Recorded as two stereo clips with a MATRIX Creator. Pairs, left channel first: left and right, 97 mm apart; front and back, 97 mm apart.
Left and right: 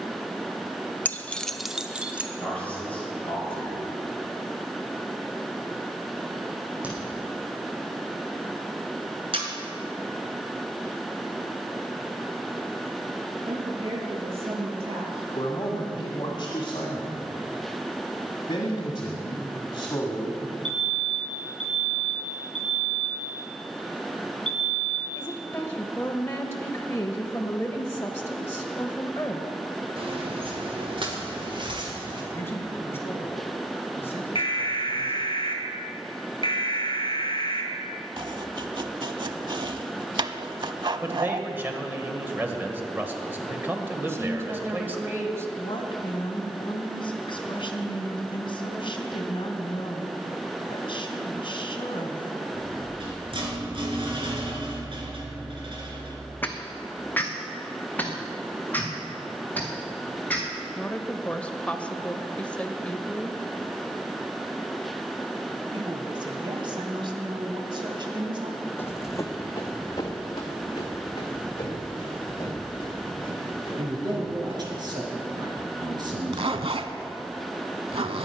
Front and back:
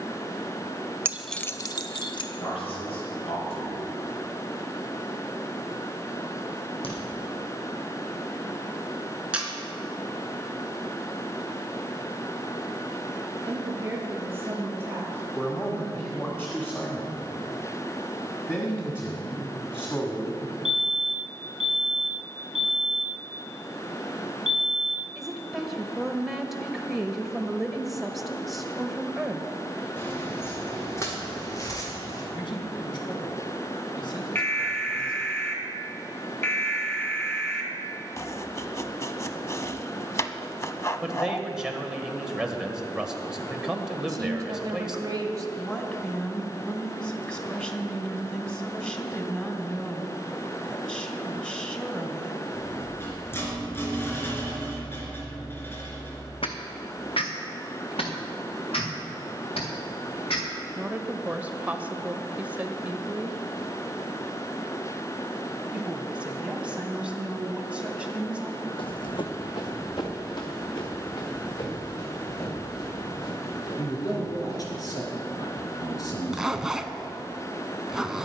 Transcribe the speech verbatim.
For a moment, he watched you silently. Then he continued, slowly. Is it better for a man to be created from a living substance or from earth? But they were generally English residents of Brussels and had come to live there as a place. Graves like him, his expression was so she did not know. She was sure. Not a divorce possible, he said eagerly. No, he said yes, I must know what such things are. You don't watch the second.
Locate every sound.
1.1 s keys jangling: 140° left, 0.7 m; by 2.3 s 15° right, 1.4 m
2.4 s a man speaking: 15° left, 5.5 m
6.8 s a crack: 15° right, 4.5 m
9.3 s a camera shutter: 105° right, 3 m
13.4 s a woman speaking: 115° right, 5 m
15.3 s a man speaking: 65° left, 1.8 m
20.6 s a fire alarm: 95° right, 4 m
25.1 s a woman speaking: 95° left, 0.9 m
30.0 s footsteps: 70° right, 5 m; by 32.2 s 50° right, 5 m
32.3 s a man speaking: 25° left, 2.5 m
34.4 s an alarm: 65° left, 2.5 m
38.2 s chopping: 55° right, 0.7 m
41.0 s a man speaking: 110° right, 1.5 m
44.0 s a woman speaking: 145° right, 1.8 m
45.6 s a woman speaking: 75° left, 1.9 m
52.5 s a rattle: 65° right, 4 m
56.4 s footsteps: 20° left, 1.1 m; by 60.5 s 15° left, 6.5 m
60.8 s a woman speaking: 140° left, 0.9 m
65.7 s a woman speaking: 105° right, 2 m
68.8 s running footsteps: 20° left, 0.8 m; by 74.8 s 45° left, 10 m
73.8 s a man speaking: 45° right, 4 m
76.3 s a zipper: 95° right, 0.8 m